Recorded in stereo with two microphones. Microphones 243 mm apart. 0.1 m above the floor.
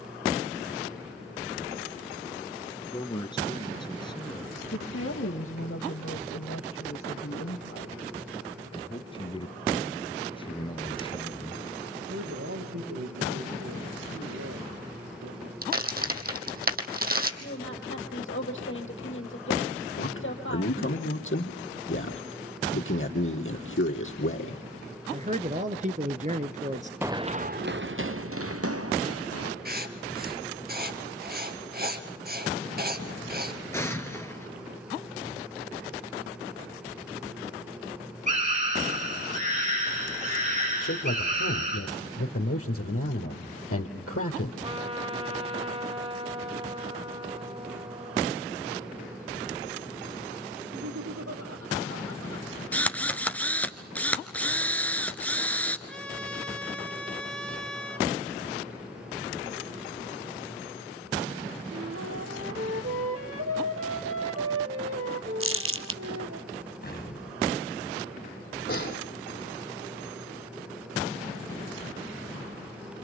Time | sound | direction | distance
2.9 | a man speaking | 20° left (ahead or behind) | 1.2 m
4.7 | a woman speaking | 60° left (ahead or behind) | 2.5 m
8.7 | a man speaking | 20° left (ahead or behind) | 1.9 m
11.9 | a man speaking | 75° right (ahead or behind) | 5.5 m
15.6 | a crack | 40° right (ahead or behind) | 1.6 m
17.4 | a woman speaking | 55° left (ahead or behind) | 3.5 m
20.0 | a man speaking | 55° left (ahead or behind) | 3 m
25.1 | a man speaking | 30° right (ahead or behind) | 1.2 m
27.0 | running footsteps | 10° right (ahead or behind) | 0.6 m
29.6 | writing | 40° right (ahead or behind) | 2 m
33.7 | an explosion | 10° left (ahead or behind) | 1.9 m
38.3 | a scream | 30° right (ahead or behind) | 7.5 m
40.8 | a man speaking | 60° left (ahead or behind) | 3 m
44.6 | a trumpet | 25° right (ahead or behind) | 2 m
50.6 | laughter | 75° right (ahead or behind) | 4.5 m
52.7 | a drill | 5° left (ahead or behind) | 1.1 m
55.9 | a trumpet | 5° left (ahead or behind) | 1.7 m
61.7 | a flute | 65° right (ahead or behind) | 2 m
65.4 | crumpling | 60° right (ahead or behind) | 1.2 m
66.8 | an explosion | 40° left (ahead or behind) | 5 m
68.7 | a snare drum | 40° left (ahead or behind) | 3.5 m